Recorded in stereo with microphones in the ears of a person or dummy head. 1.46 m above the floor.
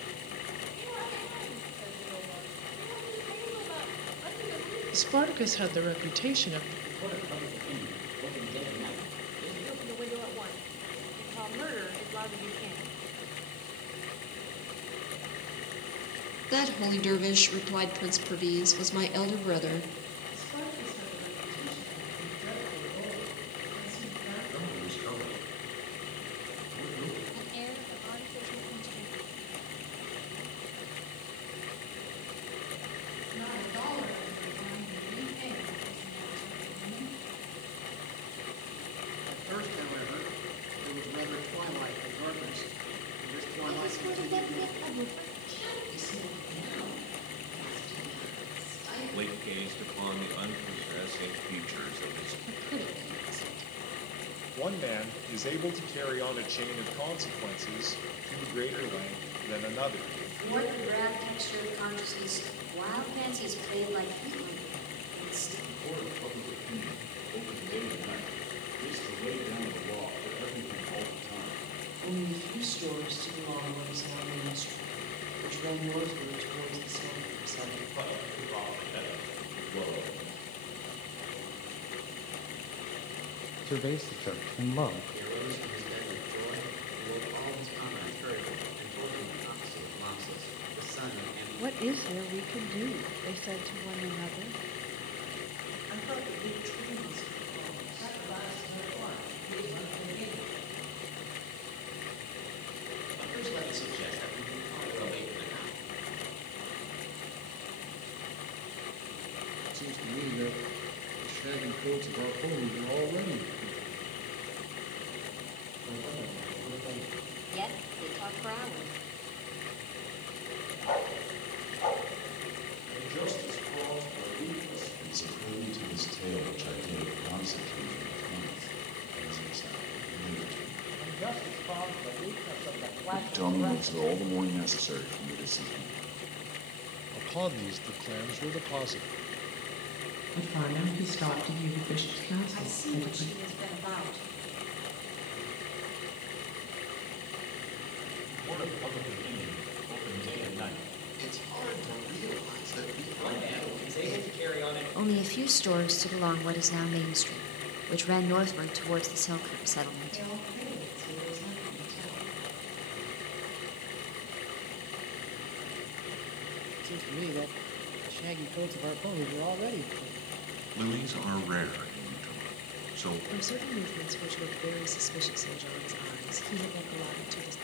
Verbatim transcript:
Spartacus had the reputation of... Open the window at once. While murder as loud as you can. That holy dervish, replied Prince Perviz, was my elder brother. One man is able to carry on a chain of consequences to greater length than another. What the grab texture of consciousness, wild fancies played like heatland. Court of public opinion, open day and night, is to lay down the law for everything all the time. Only a few stores to the law was along the Main Street, which ran northward towards the smoking side of the park. Surveys the church in love. He arose from his bed with joy, and wrote all his comrades heard, and told them the opposite of Mopsus, the son of Amycus. What is there we can do? They said to one another. I thought the big trees sacrificed to their farm. Please let them begin. First, let me suggest that we can probably go away from the house. It seems to me that the shagging coats of our ponies are all ready. Yep, they talk for hours. And justice calls for weakness. It's according to this tale which I gave Constantine in the month, as exactly related to. And justice calls for weakness of the flesh. Tell me what's all the more necessary for me to see him. Upon these, the clams were deposited. But Farnham, he stopped to view the bishop's castle. I see what she has been about. Court of public opinion, open day and night. It's hard to realize that one man is able to carry on it. Only a few stores stood along what is now Main Street, which ran northward towards the Selkirk settlement. They all paid, so there was nothing to tell. It seems to me that the shaggy coats of our ponies are all ready. Lilies are rare in Utah, so... From certain movements which looked very suspicious in John's eyes, he had been allotted to this...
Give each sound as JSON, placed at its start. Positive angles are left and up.
{"t": 0.8, "sound": "a woman speaking", "side_deg": 15, "distance_m": 4.0}
{"t": 4.9, "sound": "a woman speaking", "side_deg": -50, "distance_m": 0.9}
{"t": 6.8, "sound": "a man speaking", "side_deg": -25, "distance_m": 4.0}
{"t": 9.6, "sound": "a woman speaking", "side_deg": -15, "distance_m": 1.8}
{"t": 16.5, "sound": "a woman speaking", "side_deg": 50, "distance_m": 1.4}
{"t": 20.3, "sound": "a woman speaking", "side_deg": 75, "distance_m": 8.5}
{"t": 24.5, "sound": "a man speaking", "side_deg": 65, "distance_m": 6.5}
{"t": 27.3, "sound": "a woman speaking", "side_deg": 70, "distance_m": 1.6}
{"t": 33.3, "sound": "a woman speaking", "side_deg": 80, "distance_m": 9.0}
{"t": 39.3, "sound": "a man speaking", "side_deg": -70, "distance_m": 3.5}
{"t": 43.7, "sound": "a woman speaking", "side_deg": -80, "distance_m": 1.3}
{"t": 45.3, "sound": "a woman speaking", "side_deg": 70, "distance_m": 8.0}
{"t": 49.1, "sound": "a man speaking", "side_deg": -65, "distance_m": 1.5}
{"t": 52.5, "sound": "a woman speaking", "side_deg": -55, "distance_m": 1.6}
{"t": 54.5, "sound": "a man speaking", "side_deg": 20, "distance_m": 1.6}
{"t": 60.2, "sound": "a woman speaking", "side_deg": -75, "distance_m": 3.5}
{"t": 65.7, "sound": "a man speaking", "side_deg": 45, "distance_m": 5.5}
{"t": 72.0, "sound": "a woman speaking", "side_deg": -40, "distance_m": 4.0}
{"t": 77.9, "sound": "a man speaking", "side_deg": 60, "distance_m": 5.0}
{"t": 83.7, "sound": "a man speaking", "side_deg": 25, "distance_m": 0.6}
{"t": 85.1, "sound": "a man speaking", "side_deg": -65, "distance_m": 3.5}
{"t": 91.6, "sound": "a woman speaking", "side_deg": -10, "distance_m": 0.8}
{"t": 95.9, "sound": "a woman speaking", "side_deg": 80, "distance_m": 5.5}
{"t": 97.9, "sound": "a man speaking", "side_deg": 85, "distance_m": 8.5}
{"t": 103.2, "sound": "a man speaking", "side_deg": 70, "distance_m": 6.5}
{"t": 109.7, "sound": "a man speaking", "side_deg": -55, "distance_m": 1.9}
{"t": 115.8, "sound": "a man speaking", "side_deg": 0, "distance_m": 5.0}
{"t": 117.5, "sound": "a woman speaking", "side_deg": -5, "distance_m": 1.8}
{"t": 120.8, "sound": "a dog barking", "side_deg": 45, "distance_m": 3.0}
{"t": 122.9, "sound": "a man speaking", "side_deg": 70, "distance_m": 9.5}
{"t": 125.0, "sound": "a man speaking", "side_deg": 55, "distance_m": 5.5}
{"t": 131.0, "sound": "a man speaking", "side_deg": 10, "distance_m": 1.7}
{"t": 133.1, "sound": "a man speaking", "side_deg": -15, "distance_m": 1.5}
{"t": 137.1, "sound": "a man speaking", "side_deg": 0, "distance_m": 0.5}
{"t": 140.3, "sound": "a woman speaking", "side_deg": 60, "distance_m": 1.5}
{"t": 142.5, "sound": "a woman speaking", "side_deg": 60, "distance_m": 3.0}
{"t": 148.3, "sound": "a man speaking", "side_deg": 0, "distance_m": 7.0}
{"t": 151.2, "sound": "a man speaking", "side_deg": 75, "distance_m": 5.5}
{"t": 153.2, "sound": "a man speaking", "side_deg": 70, "distance_m": 4.5}
{"t": 154.9, "sound": "a woman speaking", "side_deg": 75, "distance_m": 1.0}
{"t": 160.1, "sound": "a woman speaking", "side_deg": 80, "distance_m": 9.5}
{"t": 166.8, "sound": "a man speaking", "side_deg": -45, "distance_m": 0.9}
{"t": 170.8, "sound": "a man speaking", "side_deg": -80, "distance_m": 1.7}
{"t": 173.3, "sound": "a woman speaking", "side_deg": 70, "distance_m": 1.3}